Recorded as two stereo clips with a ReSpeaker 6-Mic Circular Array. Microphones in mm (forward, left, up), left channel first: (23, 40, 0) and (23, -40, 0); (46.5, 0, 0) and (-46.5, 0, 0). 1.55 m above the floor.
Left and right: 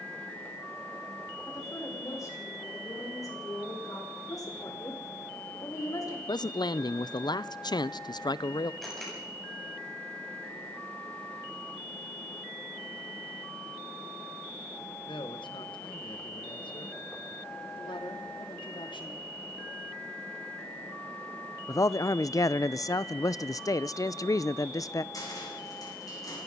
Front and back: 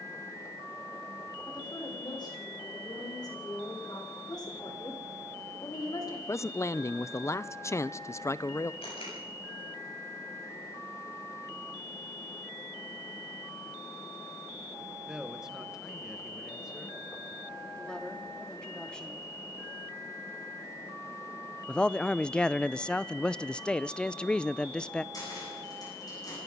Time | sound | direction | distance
1.5 | a woman speaking | 40° left | 6.5 m
4.3 | a woman speaking | 45° left | 4.5 m
6.3 | a man speaking | 60° left | 0.6 m
8.8 | a camera shutter | 5° left | 8 m
15.1 | a man speaking | 95° left | 1.9 m
17.8 | a woman speaking | 80° left | 3 m
21.7 | a man speaking | 75° left | 0.5 m
25.1 | a cupboard door | 45° left | 8 m